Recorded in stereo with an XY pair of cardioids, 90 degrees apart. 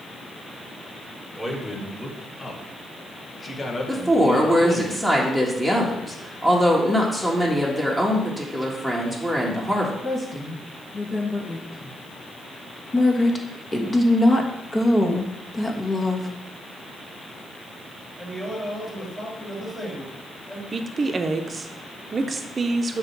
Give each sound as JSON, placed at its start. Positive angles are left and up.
{"t": 1.4, "sound": "a man speaking", "azimuth_deg": 10, "distance_m": 2.5}
{"t": 3.9, "sound": "a woman speaking", "azimuth_deg": 5, "distance_m": 1.7}
{"t": 10.0, "sound": "a woman speaking", "azimuth_deg": 35, "distance_m": 1.7}
{"t": 12.9, "sound": "a woman speaking", "azimuth_deg": 20, "distance_m": 1.4}
{"t": 18.2, "sound": "a man speaking", "azimuth_deg": 10, "distance_m": 3.5}
{"t": 20.7, "sound": "a woman speaking", "azimuth_deg": -40, "distance_m": 0.9}